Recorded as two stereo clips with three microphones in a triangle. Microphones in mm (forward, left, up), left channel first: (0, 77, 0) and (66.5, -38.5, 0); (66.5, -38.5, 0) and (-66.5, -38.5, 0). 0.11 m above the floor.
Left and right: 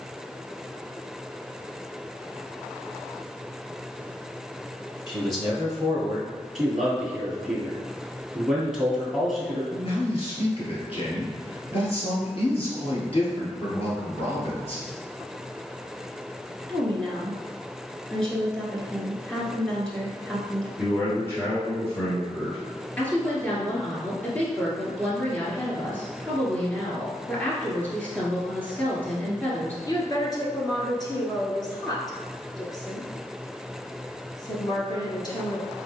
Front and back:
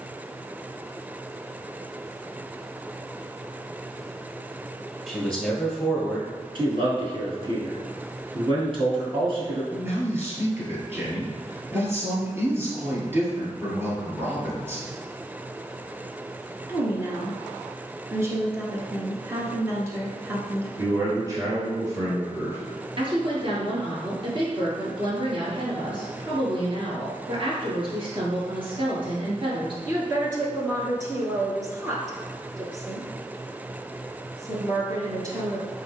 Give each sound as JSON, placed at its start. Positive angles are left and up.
{"t": 5.1, "sound": "a man speaking", "azimuth_deg": 85, "distance_m": 1.8}
{"t": 6.5, "sound": "a man speaking", "azimuth_deg": -150, "distance_m": 1.8}
{"t": 9.7, "sound": "a man speaking", "azimuth_deg": 115, "distance_m": 1.8}
{"t": 16.7, "sound": "a woman speaking", "azimuth_deg": -160, "distance_m": 1.3}
{"t": 20.8, "sound": "a man speaking", "azimuth_deg": 175, "distance_m": 1.9}
{"t": 23.0, "sound": "a woman speaking", "azimuth_deg": -170, "distance_m": 1.7}
{"t": 29.9, "sound": "a woman speaking", "azimuth_deg": 140, "distance_m": 1.2}